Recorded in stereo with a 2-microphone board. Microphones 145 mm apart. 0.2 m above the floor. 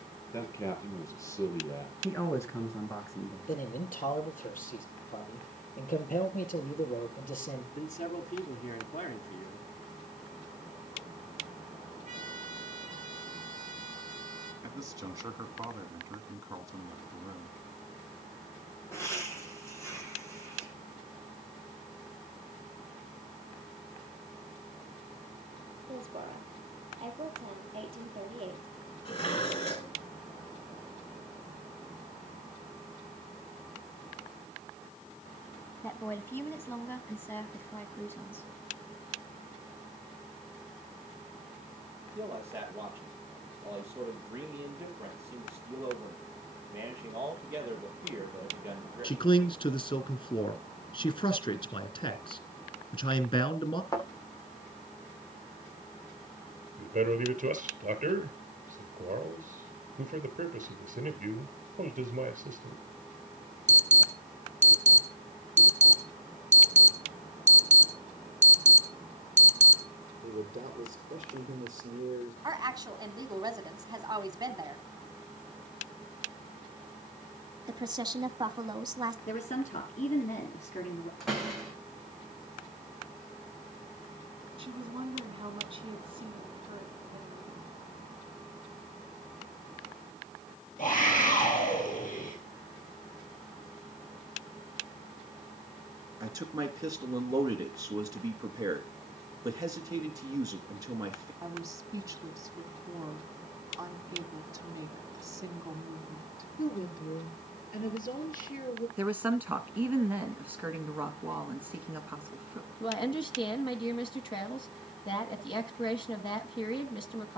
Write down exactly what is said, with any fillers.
That captain was a silly ass. He always comes on Boxing Day. Been an intolerable first season, Bobby, and compelled me to leave the road and descend. Been several people here inquiring for you. At this juncture, her father entered, and Carlton left the room. Hillsborough, April tenth, eighteen thirty-eight. Let boil a few minutes longer and serve with fried croutons. Still I sat watching, while a sort of dreamy indifference seemed to steal over me, vanishing altogether the fear that had begun to grip. She clings to the silken floor. She frustrates my attacks, which I am bound to muffle. You'd better leave it to us, Doctor, said Quarles, who for the purpose of this interview posed as my assistant. They would doubtless question him with sneers. Our actual and legal residence has always been there. The procession of buffaloes last. There was some talk, even then, of skirting the west. She was wondering how much he had seen and heard of Henry. I took my pistol and loaded it so as to be prepared, but hesitated to use it until my fa- I was speechless with horror, unable to make a single movement. He'll win through, and of his own sheer will. There was some talk, even then, of skirting the rock wall and seeking a possible foot. Well, I understand, my dear Mister Traddles, that at the expiration of that period, Mister McCarthy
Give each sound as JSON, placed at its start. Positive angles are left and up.
{"t": 0.3, "sound": "a man speaking", "side_deg": 20, "distance_m": 4.0}
{"t": 2.0, "sound": "a man speaking", "side_deg": 20, "distance_m": 3.0}
{"t": 3.5, "sound": "a man speaking", "side_deg": 70, "distance_m": 5.0}
{"t": 7.8, "sound": "a man speaking", "side_deg": 60, "distance_m": 2.5}
{"t": 12.1, "sound": "a trumpet", "side_deg": -60, "distance_m": 3.5}
{"t": 14.6, "sound": "a man speaking", "side_deg": -25, "distance_m": 1.9}
{"t": 18.9, "sound": "laughter", "side_deg": 20, "distance_m": 6.5}
{"t": 25.9, "sound": "a woman speaking", "side_deg": -40, "distance_m": 5.0}
{"t": 29.1, "sound": "dishes clattering", "side_deg": 40, "distance_m": 2.0}
{"t": 35.8, "sound": "a woman speaking", "side_deg": 15, "distance_m": 1.8}
{"t": 42.1, "sound": "a man speaking", "side_deg": -15, "distance_m": 5.0}
{"t": 49.0, "sound": "a man speaking", "side_deg": 40, "distance_m": 2.5}
{"t": 53.9, "sound": "a thud", "side_deg": 25, "distance_m": 8.0}
{"t": 56.8, "sound": "a man speaking", "side_deg": -60, "distance_m": 3.0}
{"t": 63.7, "sound": "an alarm", "side_deg": -55, "distance_m": 2.0}
{"t": 70.2, "sound": "a man speaking", "side_deg": -50, "distance_m": 5.0}
{"t": 72.4, "sound": "a woman speaking", "side_deg": -30, "distance_m": 1.7}
{"t": 77.7, "sound": "a woman speaking", "side_deg": -30, "distance_m": 1.3}
{"t": 79.3, "sound": "a woman speaking", "side_deg": 60, "distance_m": 3.0}
{"t": 81.2, "sound": "a door slam", "side_deg": 0, "distance_m": 10.0}
{"t": 84.6, "sound": "a woman speaking", "side_deg": -35, "distance_m": 2.5}
{"t": 90.8, "sound": "a scream", "side_deg": 70, "distance_m": 6.0}
{"t": 96.2, "sound": "a man speaking", "side_deg": -25, "distance_m": 3.0}
{"t": 101.4, "sound": "a woman speaking", "side_deg": -20, "distance_m": 1.6}
{"t": 106.6, "sound": "a woman speaking", "side_deg": 70, "distance_m": 3.5}
{"t": 109.0, "sound": "a woman speaking", "side_deg": -15, "distance_m": 2.5}
{"t": 112.8, "sound": "a woman speaking", "side_deg": 35, "distance_m": 1.8}